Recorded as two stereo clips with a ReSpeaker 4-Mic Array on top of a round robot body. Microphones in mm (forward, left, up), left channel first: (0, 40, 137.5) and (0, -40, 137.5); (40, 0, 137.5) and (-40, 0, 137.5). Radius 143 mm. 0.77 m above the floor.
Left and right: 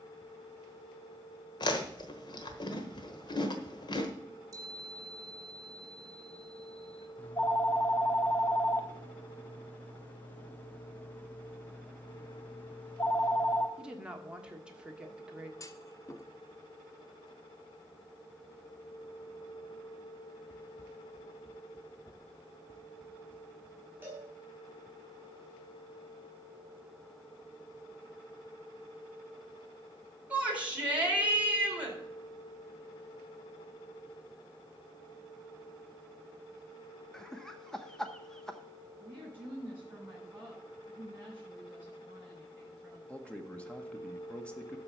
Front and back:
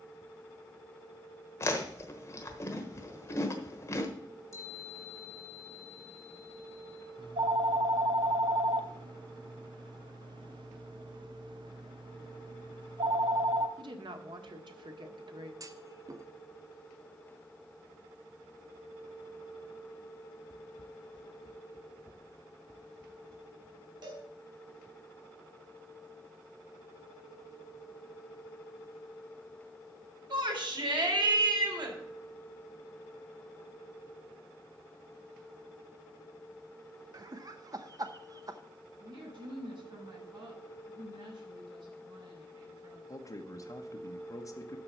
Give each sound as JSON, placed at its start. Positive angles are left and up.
{"t": 1.6, "sound": "chewing", "azimuth_deg": 55, "distance_m": 1.2}
{"t": 4.2, "sound": "a chime", "azimuth_deg": -45, "distance_m": 0.6}
{"t": 7.2, "sound": "a phone ringing", "azimuth_deg": 160, "distance_m": 0.8}
{"t": 13.8, "sound": "a woman speaking", "azimuth_deg": -170, "distance_m": 1.8}
{"t": 15.6, "sound": "a clunk", "azimuth_deg": 135, "distance_m": 0.9}
{"t": 20.5, "sound": "footsteps", "azimuth_deg": -155, "distance_m": 1.8}
{"t": 24.0, "sound": "a cowbell", "azimuth_deg": -160, "distance_m": 4.0}
{"t": 30.3, "sound": "a shout", "azimuth_deg": -165, "distance_m": 4.5}
{"t": 37.1, "sound": "laughter", "azimuth_deg": 170, "distance_m": 0.9}
{"t": 39.0, "sound": "a woman speaking", "azimuth_deg": -160, "distance_m": 6.0}
{"t": 43.1, "sound": "a man speaking", "azimuth_deg": 20, "distance_m": 1.4}